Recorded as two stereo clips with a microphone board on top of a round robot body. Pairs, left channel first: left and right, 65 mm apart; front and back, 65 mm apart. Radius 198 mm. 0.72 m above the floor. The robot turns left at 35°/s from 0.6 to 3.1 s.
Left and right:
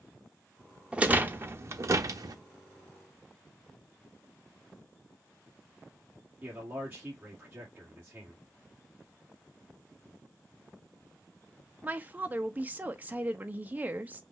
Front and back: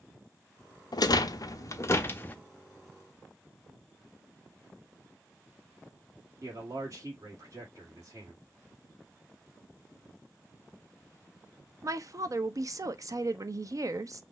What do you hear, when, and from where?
0.9 s a rattle: 15° right, 0.5 m; by 2.4 s 65° right, 0.5 m
6.4 s a man speaking: 145° right, 2.5 m
11.8 s a woman speaking: 150° right, 0.9 m